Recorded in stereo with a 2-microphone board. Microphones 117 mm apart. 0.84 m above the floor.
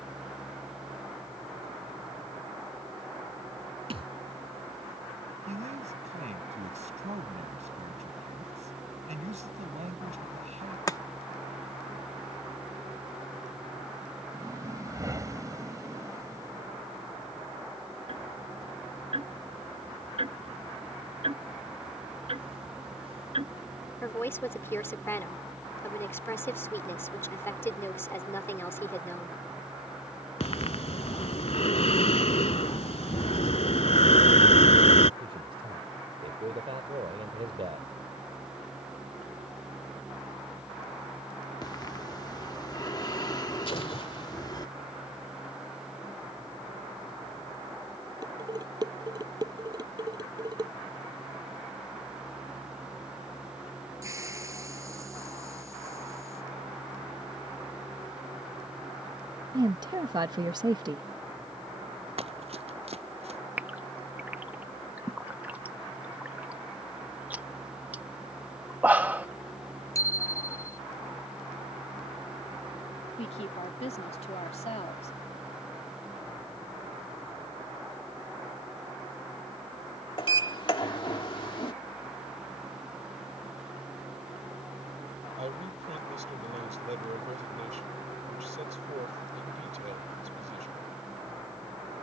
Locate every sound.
3.9 s a thud: 55° right (ahead or behind)
5.5 s a man speaking: 75° right (ahead or behind)
10.9 s chopping: 30° left (ahead or behind)
14.3 s a whoosh: 30° right (ahead or behind)
18.1 s ticking: 55° right (ahead or behind)
24.0 s a woman speaking: 20° left (ahead or behind)
30.4 s breathing: 60° left (ahead or behind)
35.2 s a man speaking: 55° right (ahead or behind)
41.6 s breathing: 35° left (ahead or behind)
43.7 s an explosion: 50° left (ahead or behind)
48.2 s dishes clattering: 35° right (ahead or behind)
54.0 s a hiss: 25° right (ahead or behind)
59.5 s a woman speaking: 35° right (ahead or behind)
62.2 s running footsteps: 60° right (ahead or behind)
63.6 s a gasp: 15° right (ahead or behind)
70.0 s a bicycle bell: 30° left (ahead or behind)
73.2 s a woman speaking: 60° left (ahead or behind)
80.2 s a sliding door: 45° left (ahead or behind)
85.4 s a man speaking: 75° right (ahead or behind)